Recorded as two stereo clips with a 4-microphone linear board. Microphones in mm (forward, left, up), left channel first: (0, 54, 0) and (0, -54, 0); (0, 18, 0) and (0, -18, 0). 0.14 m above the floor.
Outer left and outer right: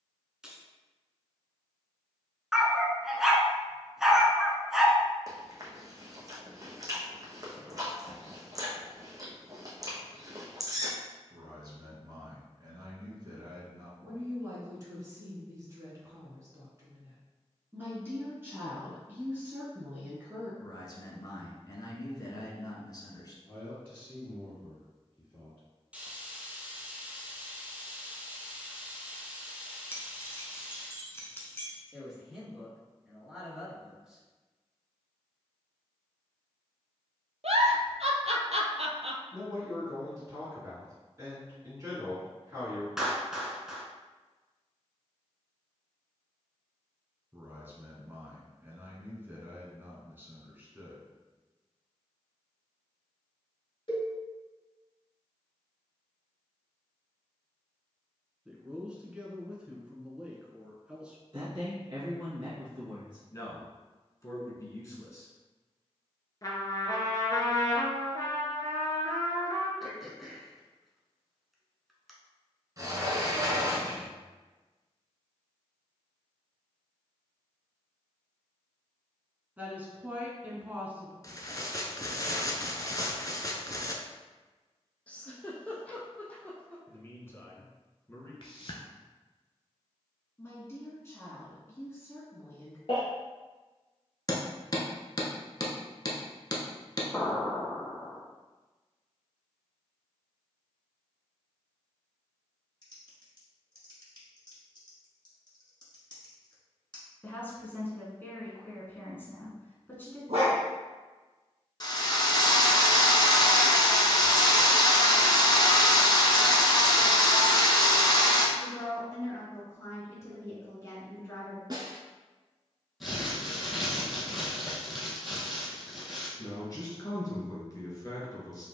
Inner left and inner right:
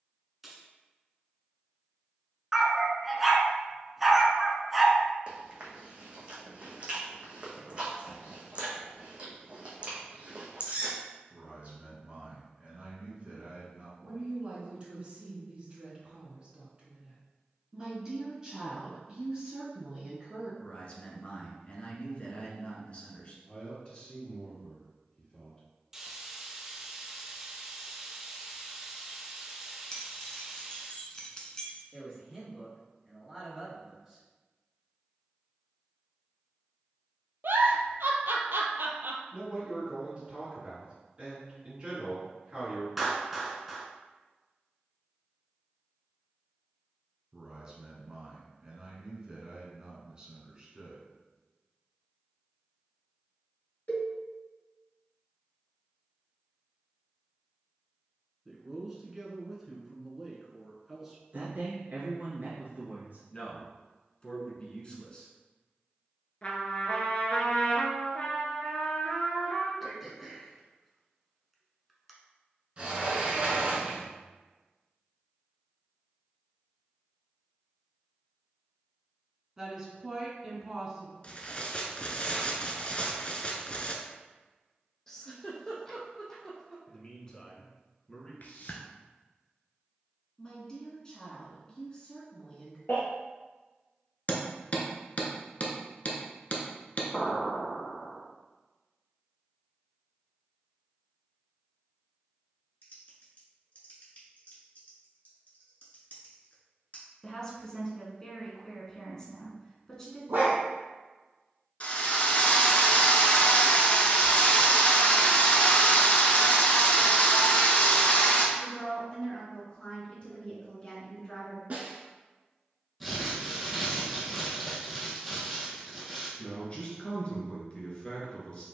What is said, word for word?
Her eyes met mine, and I knew that I had not. Where are you likely to have seen these dread collars, Doctor Manette? My dear child, you certainly incur. Her eyes met mine, and I knew that I had not misunderstood. I ought to see more of her, he thought. There was a hymn book and a lot of other books. Know what you're going to talk about, and, in general, how you're. Her eyes met mine, and I knew that I had not misunderstood. They rose together with him from the lake or elsewhere. That day, everyone met with the words, "No, for it would be useless." That is quite impossible. In the meantime, Marie. My dear child, you certainly incur. The house presented a very queer appearance now, but she did. The girl and their uncle climbed into the vehicle again, and the driver. Now just contemplate the effect of a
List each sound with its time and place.
0.4 s keys jangling: 5° right (ahead or behind), 0.9 m
2.5 s a dog barking: 5° right (ahead or behind), 0.6 m
5.3 s chewing: 35° right (ahead or behind), 1.2 m
11.3 s a man speaking: 40° right (ahead or behind), 1.8 m
14.0 s a woman speaking: 30° right (ahead or behind), 1.7 m
17.7 s a woman speaking: 20° right (ahead or behind), 1.4 m
20.6 s a man speaking: 35° left (ahead or behind), 1.2 m
23.5 s a man speaking: 15° left (ahead or behind), 1.8 m
25.9 s frying: 10° right (ahead or behind), 1.0 m
29.9 s keys jangling: 20° left (ahead or behind), 0.8 m
31.9 s a man speaking: 5° right (ahead or behind), 2.0 m
37.4 s a giggle: 75° right (ahead or behind), 0.6 m
39.3 s a man speaking: 30° right (ahead or behind), 2.0 m
43.0 s a clap: 5° right (ahead or behind), 1.1 m
47.3 s a man speaking: 20° right (ahead or behind), 1.1 m
53.9 s a cowbell: 50° left (ahead or behind), 2.0 m
58.5 s a man speaking: 10° right (ahead or behind), 1.3 m
61.3 s a man speaking: 45° right (ahead or behind), 1.9 m
63.3 s a man speaking: 30° left (ahead or behind), 1.1 m
66.4 s a trumpet: 35° left (ahead or behind), 1.0 m
69.8 s throat clearing: centre (ahead or behind), 0.9 m
72.8 s a sliding door: 30° right (ahead or behind), 1.2 m
79.6 s a woman speaking: 15° right (ahead or behind), 1.1 m
81.2 s tearing paper: 35° left (ahead or behind), 0.6 m
85.1 s a giggle: 15° left (ahead or behind), 1.1 m
86.9 s a man speaking: 25° left (ahead or behind), 1.3 m
88.4 s a whoosh: 50° left (ahead or behind), 0.7 m
90.4 s a woman speaking: 25° left (ahead or behind), 1.6 m
92.9 s a baby crying: 60° left (ahead or behind), 1.1 m
94.3 s hammering: 40° left (ahead or behind), 0.8 m
97.1 s an explosion: 10° left (ahead or behind), 1.1 m
102.8 s typing on a keyboard: 40° left (ahead or behind), 1.3 m
107.2 s a woman speaking: 20° left (ahead or behind), 1.1 m
110.3 s a dog barking: 65° right (ahead or behind), 1.9 m
111.8 s a drill: 40° left (ahead or behind), 0.9 m
118.5 s a woman speaking: 30° left (ahead or behind), 1.8 m
121.7 s a snare drum: 40° right (ahead or behind), 1.0 m
123.0 s crumpling: centre (ahead or behind), 1.2 m
126.4 s a man speaking: 35° left (ahead or behind), 1.6 m